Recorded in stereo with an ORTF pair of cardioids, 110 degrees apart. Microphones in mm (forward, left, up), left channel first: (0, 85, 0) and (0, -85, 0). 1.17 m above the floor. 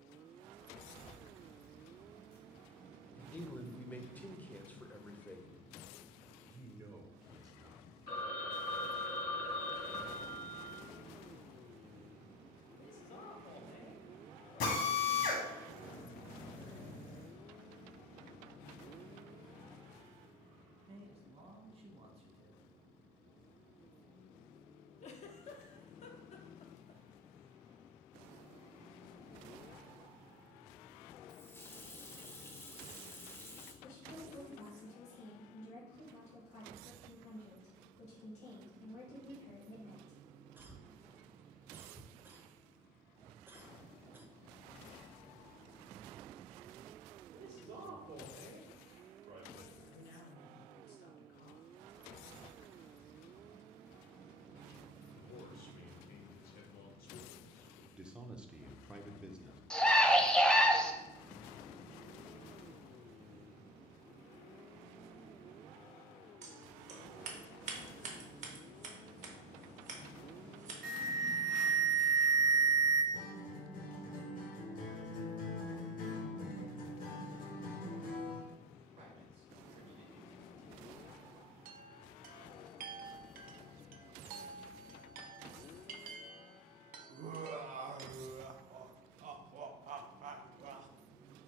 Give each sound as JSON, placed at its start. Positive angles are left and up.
{"t": 1.0, "sound": "keys jangling", "azimuth_deg": -10, "distance_m": 0.7}
{"t": 3.2, "sound": "a man speaking", "azimuth_deg": 10, "distance_m": 0.7}
{"t": 6.5, "sound": "a man speaking", "azimuth_deg": -20, "distance_m": 0.7}
{"t": 8.1, "sound": "a phone ringing", "azimuth_deg": 65, "distance_m": 1.3}
{"t": 12.8, "sound": "a man speaking", "azimuth_deg": 50, "distance_m": 1.0}
{"t": 14.6, "sound": "a drill", "azimuth_deg": 70, "distance_m": 1.5}
{"t": 20.9, "sound": "a man speaking", "azimuth_deg": -35, "distance_m": 1.2}
{"t": 25.0, "sound": "a giggle", "azimuth_deg": 40, "distance_m": 0.6}
{"t": 31.3, "sound": "a running tap", "azimuth_deg": 15, "distance_m": 0.6}
{"t": 33.8, "sound": "a woman speaking", "azimuth_deg": 60, "distance_m": 1.3}
{"t": 40.6, "sound": "a cough", "azimuth_deg": -15, "distance_m": 0.7}
{"t": 47.3, "sound": "a man speaking", "azimuth_deg": -65, "distance_m": 1.2}
{"t": 49.9, "sound": "a man speaking", "azimuth_deg": 70, "distance_m": 1.8}
{"t": 55.1, "sound": "a man speaking", "azimuth_deg": 60, "distance_m": 1.0}
{"t": 57.9, "sound": "a man speaking", "azimuth_deg": -5, "distance_m": 0.6}
{"t": 59.7, "sound": "a scream", "azimuth_deg": 5, "distance_m": 0.8}
{"t": 66.4, "sound": "scissors", "azimuth_deg": -45, "distance_m": 1.0}
{"t": 70.8, "sound": "an alarm", "azimuth_deg": -60, "distance_m": 1.1}
{"t": 73.1, "sound": "a guitar", "azimuth_deg": 55, "distance_m": 1.0}
{"t": 79.0, "sound": "a man speaking", "azimuth_deg": -50, "distance_m": 1.5}
{"t": 81.7, "sound": "a chime", "azimuth_deg": -60, "distance_m": 0.6}
{"t": 87.1, "sound": "laughter", "azimuth_deg": -50, "distance_m": 0.7}